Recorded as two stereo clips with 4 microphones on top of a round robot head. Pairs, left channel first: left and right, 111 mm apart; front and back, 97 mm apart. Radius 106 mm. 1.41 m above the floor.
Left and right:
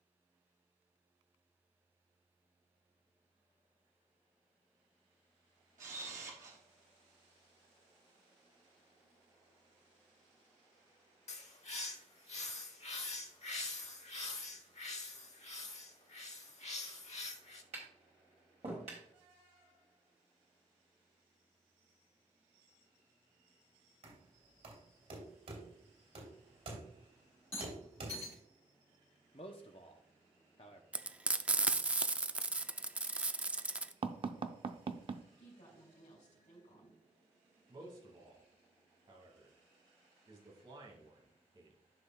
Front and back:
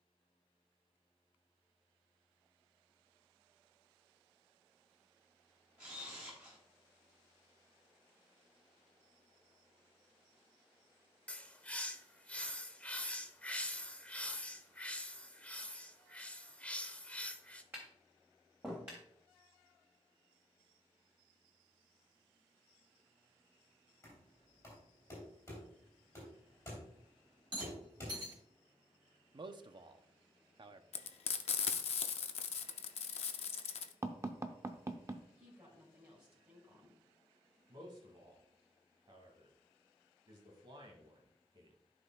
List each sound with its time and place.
5.8 s a camera shutter: 110° right, 1.3 m
11.3 s a bird: 80° left, 0.9 m
17.7 s tapping: 100° right, 1.4 m
24.0 s knocking: 65° right, 3 m
27.5 s a rattle: 145° left, 3 m
29.3 s a man speaking: 140° left, 0.6 m
30.9 s frying: 10° right, 0.5 m
34.0 s tapping: 120° right, 0.5 m
35.4 s a woman speaking: 115° left, 2.5 m
37.7 s a man speaking: 140° right, 2 m